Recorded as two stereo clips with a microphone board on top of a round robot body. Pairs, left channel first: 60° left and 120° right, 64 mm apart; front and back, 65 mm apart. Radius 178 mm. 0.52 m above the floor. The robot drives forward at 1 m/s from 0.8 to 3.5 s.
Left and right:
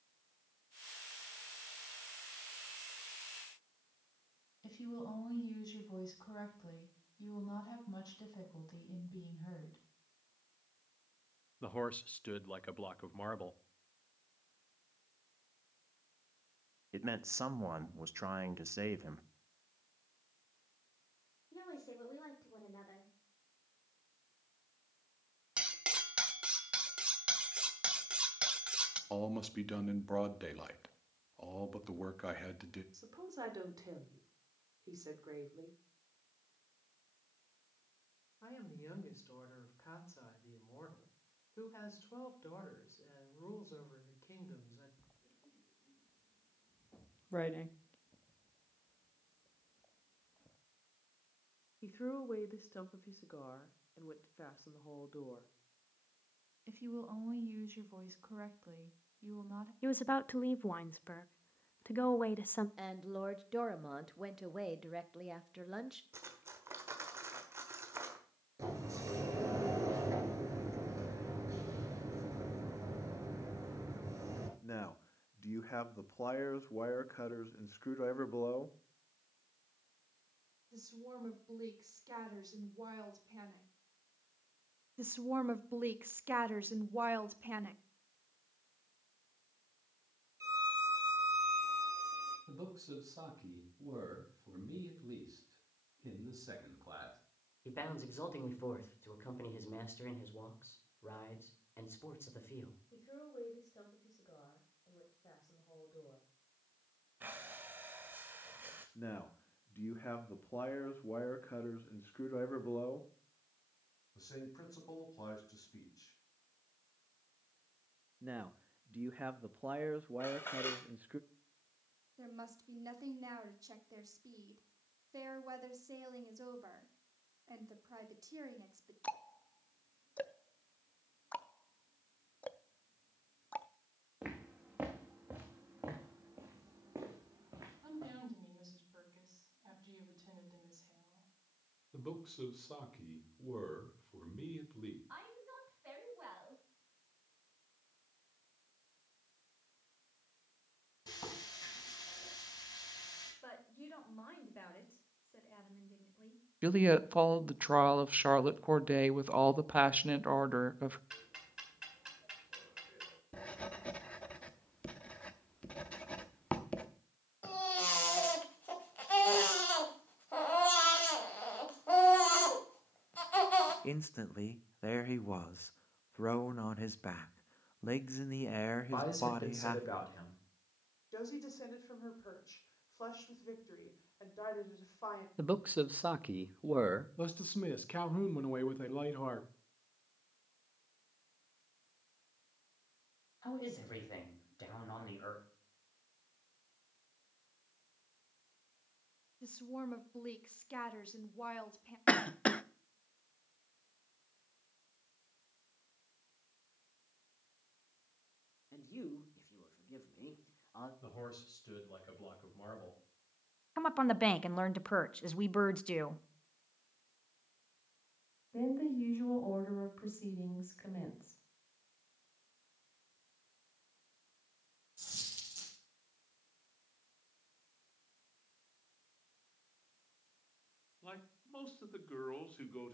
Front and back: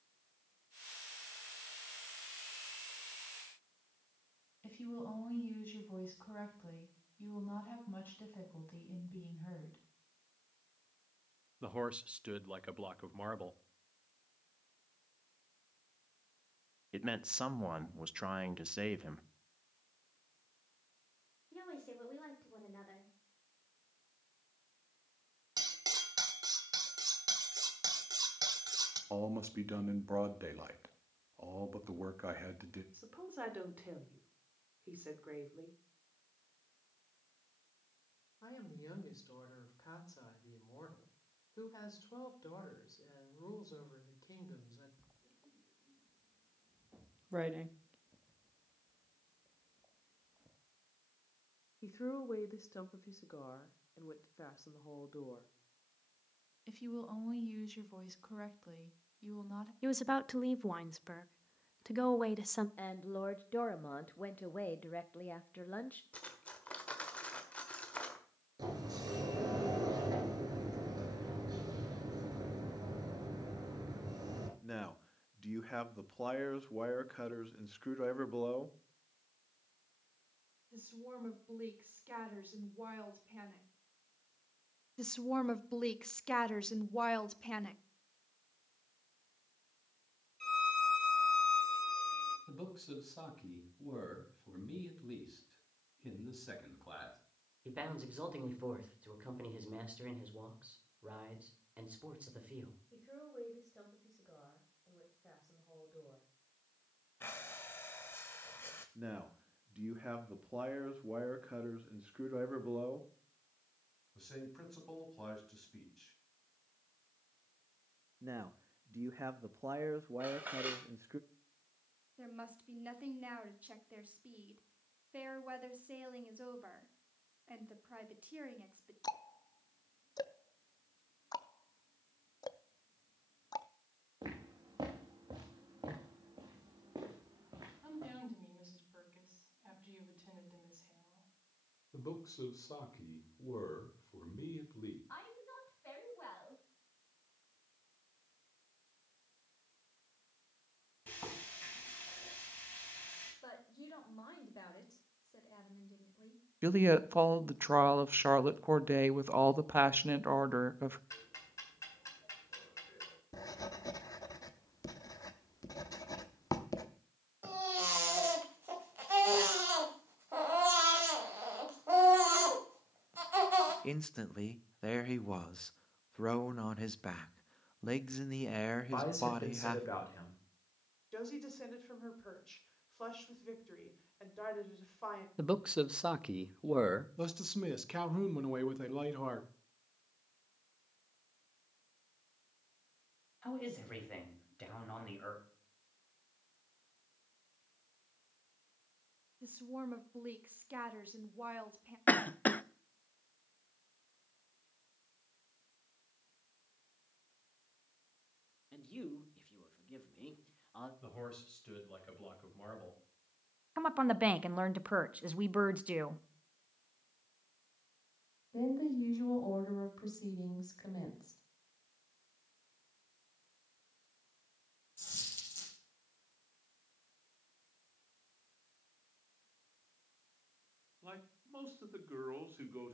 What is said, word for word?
If you will only use your voice correctly, you will not have much difficulty in being heard. The horse stood like a block of marble. It meant someone was trying to save him. We always say what we like to one another. All must be done in broad daylight. All but the work I had to do. Suppose I don't tell you, he said gravely. I am the youngest daughter of Kansai the Immortal, who has twelve daughters and rules over the kingdoms and... Writing. He threw away the stump of his cigar and went to fasten the hall door. If you will only use your voice correctly, you will not... He was about to leave Winesburg, to go away to some... And Lord Dorimont went away directly after lunch. Now, do you have the pliers, wire cutters, and screwdriver below? The swarm of bleak scatters in wild panic. The swarm of bleak scatters in wild panic. The books of Saki were, for me at least, in the second class. He bounds exultingly forth to accompany his master in his walks, rides, and sports of the field. He threw away the stump of his cigar and went to fasten the hall door. Now, do you have the pliers, wire cutters, and screwdriver below? The same principle applies to speech. Now, do you have the pliers, wire cutters, and screw... There must be nothing now to check their speed. Fair weather sailing is over, and the privateering expedition... Come down to me, Missus Purkis, after you've attended to Miss Hale. The books of Saki were, for me at least... I'm not very well. But you don't mind about it, said Adam indignantly. Juliet followed the trial of Charlotte Corday with all the passionate ardor of... Instantly, there he was, thrown on his back, legs in the air, his Spies body had been set half... about him. Josie descended from her perch, flushed with victory, and darted a defiant... The books of Saki were... Thus dismissed, Calhoun went away with a light heart. How is everything down on the earth? The swarm of bleak scatters in wild pan... And you, if you will forgive me, uh... The horse stood like a block of marble. Come up on the bank and learn to perch, as we birds do. Then the usual order of proceedings commenced. Like most of the girls who go to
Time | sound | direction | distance
4.6 | a woman speaking | 60° left | 5.5 m
11.6 | a man speaking | 115° left | 0.7 m
16.9 | a man speaking | 110° right | 0.8 m
21.5 | a woman speaking | 70° left | 2.5 m
25.6 | cutlery clinking | 165° left | 1.3 m
29.1 | a man speaking | 150° left | 1.6 m
32.9 | a woman speaking | 120° right | 2.5 m
38.4 | a woman speaking | 15° left | 3 m
45.0 | writing | 115° left | 1.1 m
51.8 | a woman speaking | 20° left | 1.1 m
56.7 | a woman speaking | 90° right | 1.2 m
59.8 | a woman speaking | 85° left | 0.7 m
62.8 | a woman speaking | 40° right | 0.9 m
66.1 | cutlery clinking | 70° right | 1.5 m
68.6 | a sliding door | 160° right | 1.9 m
74.6 | a man speaking | 85° left | 1.0 m
80.7 | a woman speaking | 120° right | 3 m
85.0 | a woman speaking | 75° right | 0.9 m
90.4 | a violin | 85° right | 2.5 m
92.5 | a man speaking | 90° right | 4.5 m
97.7 | a man speaking | 110° left | 2.5 m
102.9 | a woman speaking | 85° left | 3 m
107.2 | breathing | 55° right | 0.5 m
109.0 | a man speaking | 110° left | 1.3 m
114.2 | a man speaking | 85° left | 4.5 m
118.2 | a man speaking | 175° right | 0.8 m
120.2 | dishes clattering | 115° left | 1.6 m
122.2 | a woman speaking | 115° right | 1.9 m
129.0 | ticking | 5° right | 0.5 m
134.2 | footsteps | 165° left | 3 m
137.8 | a woman speaking | 115° right | 6 m
141.9 | a man speaking | 30° right | 2.5 m
145.1 | a woman speaking | 60° right | 5 m
151.1 | frying | 65° left | 6 m
153.4 | a woman speaking | straight ahead | 3 m
156.6 | a woman speaking | 170° right | 0.8 m
161.1 | ticking | 40° right | 4.5 m
163.3 | writing | 10° right | 1.2 m
167.4 | a baby crying | 125° left | 3 m
173.8 | a man speaking | 70° left | 0.7 m
178.9 | a man speaking | 40° left | 3 m
181.1 | a woman speaking | 85° left | 3 m
185.4 | a man speaking | 125° right | 0.8 m
187.2 | a man speaking | 100° left | 1.0 m
193.4 | a man speaking | 75° left | 4 m
199.4 | a woman speaking | 125° left | 1.5 m
202.1 | a cough | 15° left | 0.6 m
208.7 | a man speaking | 75° left | 1.6 m
211.0 | a man speaking | 75° left | 4.5 m
213.8 | a woman speaking | 125° left | 0.9 m
218.5 | a woman speaking | 5° left | 3.5 m
225.0 | a dropped coin | 60° right | 4 m
231.0 | a man speaking | 130° left | 2 m